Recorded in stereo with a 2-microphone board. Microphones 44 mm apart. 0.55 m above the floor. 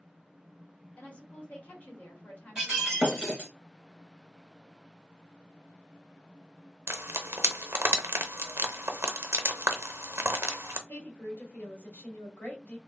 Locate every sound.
1.0 s a woman speaking: 35° left (ahead or behind), 1.5 m
2.5 s breaking glass: 10° right (ahead or behind), 2 m
6.9 s frying: 55° right (ahead or behind), 0.6 m
10.9 s a woman speaking: 45° left (ahead or behind), 1.4 m